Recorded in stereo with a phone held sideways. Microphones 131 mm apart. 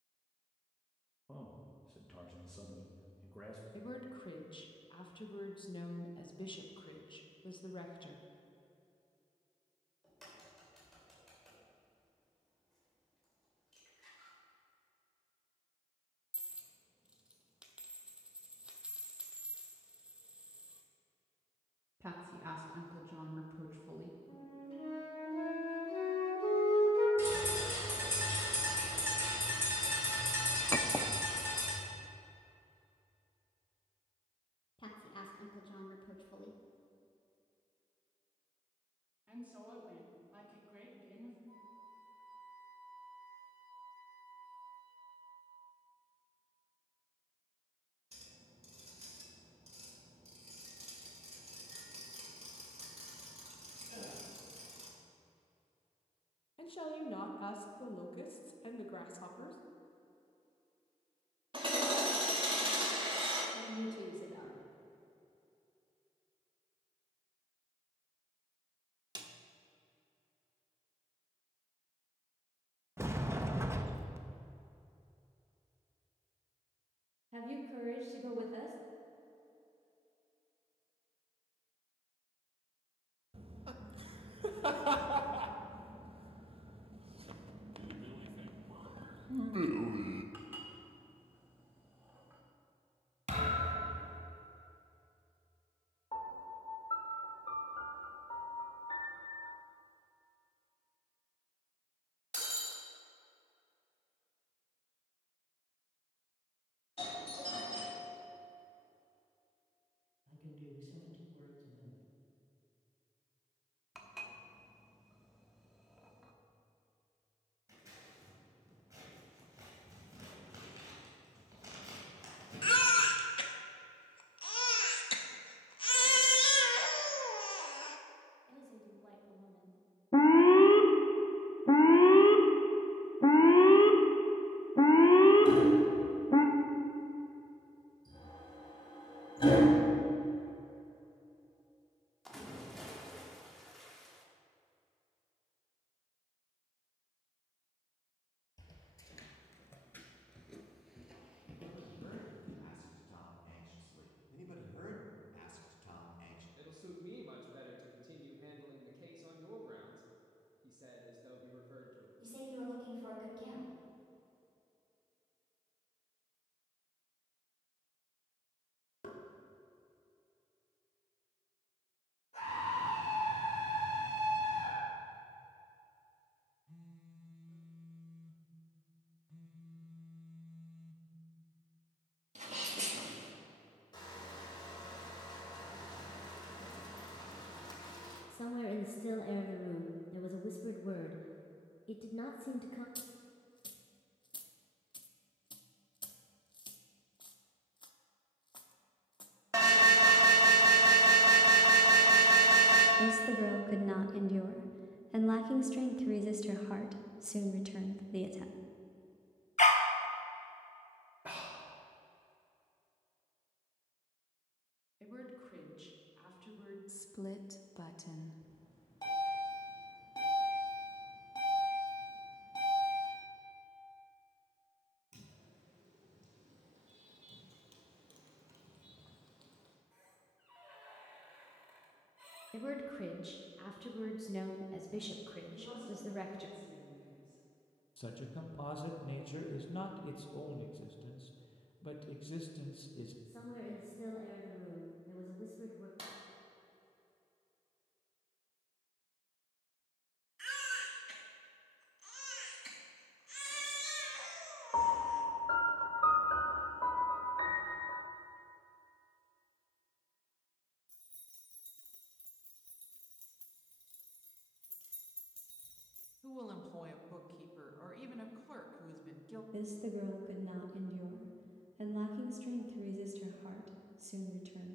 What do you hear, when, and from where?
1.3 s a man speaking: 5° left (ahead or behind), 1.0 m
3.7 s a woman speaking: 40° left (ahead or behind), 1.0 m
10.0 s a crack: centre (ahead or behind), 3.5 m
16.3 s a dropped coin: 10° right (ahead or behind), 1.2 m
22.0 s a woman speaking: 20° right (ahead or behind), 1.0 m
24.3 s a flute: 50° left (ahead or behind), 2.5 m
27.2 s a bird: 20° right (ahead or behind), 2.5 m
30.7 s a clink: 15° left (ahead or behind), 0.5 m
34.8 s a woman speaking: 40° left (ahead or behind), 1.0 m
39.3 s a woman speaking: 10° right (ahead or behind), 2 m
41.5 s a flute: 35° right (ahead or behind), 4 m
48.1 s a clink: 55° right (ahead or behind), 1.8 m
53.9 s a gasp: 65° right (ahead or behind), 2 m
56.6 s a woman speaking: 45° left (ahead or behind), 1.0 m
61.5 s hammering: 40° right (ahead or behind), 1.5 m
63.5 s a woman speaking: 35° left (ahead or behind), 1.6 m
69.2 s a snare drum: 35° right (ahead or behind), 0.8 m
73.0 s a sliding door: 20° right (ahead or behind), 0.5 m
77.3 s a woman speaking: 60° right (ahead or behind), 1.4 m
83.3 s laughter: 45° right (ahead or behind), 0.7 m
90.3 s dishes clattering: 15° right (ahead or behind), 1.6 m
93.3 s a thud: 65° right (ahead or behind), 2 m
96.1 s a piano: 45° left (ahead or behind), 1.3 m
102.3 s breaking glass: 60° right (ahead or behind), 3.5 m
107.0 s a doorbell: 45° left (ahead or behind), 2.5 m
110.3 s a man speaking: 85° right, 2.5 m
114.0 s dishes clattering: centre (ahead or behind), 1.1 m
117.7 s scissors: 25° right (ahead or behind), 3 m
122.6 s a baby crying: 40° left (ahead or behind), 0.7 m
128.5 s a woman speaking: centre (ahead or behind), 2.5 m
130.1 s an alarm: 35° left (ahead or behind), 0.6 m
135.4 s hammering: 40° left (ahead or behind), 1.8 m
142.2 s a splash: centre (ahead or behind), 1.4 m
148.6 s footsteps: 30° left (ahead or behind), 1.3 m; by 152.6 s 20° right (ahead or behind), 1.8 m
151.6 s a man speaking: 50° left (ahead or behind), 1.4 m
154.3 s a man speaking: 85° left, 1.9 m
156.6 s a man speaking: 35° right (ahead or behind), 1.1 m
162.2 s a woman speaking: 35° right (ahead or behind), 4 m
169.0 s knocking: 90° left, 1.5 m
172.3 s a scream: 55° left (ahead or behind), 3 m
176.7 s a phone buzzing: 5° right (ahead or behind), 0.8 m
182.3 s a sneeze: 65° right (ahead or behind), 1.6 m
183.9 s crushing: 35° left (ahead or behind), 2.5 m
188.3 s a woman speaking: 45° left (ahead or behind), 0.6 m
192.9 s a dropped coin: 35° left (ahead or behind), 0.6 m
199.5 s an alarm: 25° right (ahead or behind), 1.2 m
203.0 s a woman speaking: 5° right (ahead or behind), 0.9 m
209.6 s a dog barking: 65° left (ahead or behind), 0.8 m
211.2 s breathing: 15° right (ahead or behind), 1.8 m
215.0 s a woman speaking: centre (ahead or behind), 1.9 m
216.9 s a woman speaking: 25° left (ahead or behind), 0.5 m
218.4 s a bell: 35° left (ahead or behind), 2.5 m
225.1 s footsteps: 65° right (ahead or behind), 4 m; by 229.8 s 10° left (ahead or behind), 2.5 m
229.9 s a squeak: 10° right (ahead or behind), 3 m
232.5 s a woman speaking: centre (ahead or behind), 0.8 m
235.5 s a woman speaking: 15° right (ahead or behind), 4 m
238.0 s a man speaking: 45° left (ahead or behind), 0.8 m
243.2 s a woman speaking: 20° left (ahead or behind), 1.3 m
246.0 s a clap: 50° right (ahead or behind), 2 m
250.4 s a baby crying: 5° right (ahead or behind), 2.5 m
254.7 s a piano: 35° left (ahead or behind), 1.2 m
260.9 s keys jangling: 55° left (ahead or behind), 1.9 m
266.2 s a woman speaking: centre (ahead or behind), 1.2 m
269.5 s a woman speaking: 60° right (ahead or behind), 1.2 m